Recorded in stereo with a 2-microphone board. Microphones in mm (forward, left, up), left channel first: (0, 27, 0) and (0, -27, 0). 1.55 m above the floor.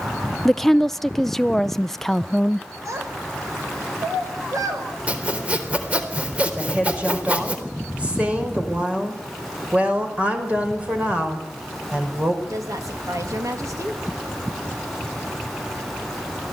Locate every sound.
0.5 s a woman speaking: 5° left (ahead or behind), 0.5 m
2.9 s a child speaking: 70° right (ahead or behind), 6 m
5.1 s sawing: 25° right (ahead or behind), 4 m
6.6 s a woman speaking: 25° right (ahead or behind), 5.5 m
12.4 s a woman speaking: 80° right, 3 m